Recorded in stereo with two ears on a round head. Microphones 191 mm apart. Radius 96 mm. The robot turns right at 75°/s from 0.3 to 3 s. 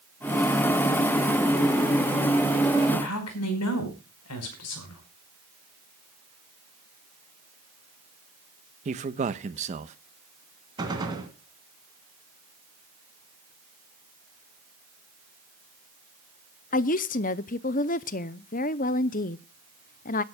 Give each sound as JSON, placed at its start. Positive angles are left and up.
{"t": 2.9, "sound": "a man speaking", "side_deg": 85, "distance_m": 5.0}
{"t": 8.8, "sound": "a man speaking", "side_deg": -35, "distance_m": 1.0}
{"t": 10.8, "sound": "a gunshot", "side_deg": -20, "distance_m": 2.5}
{"t": 16.7, "sound": "a woman speaking", "side_deg": 40, "distance_m": 0.6}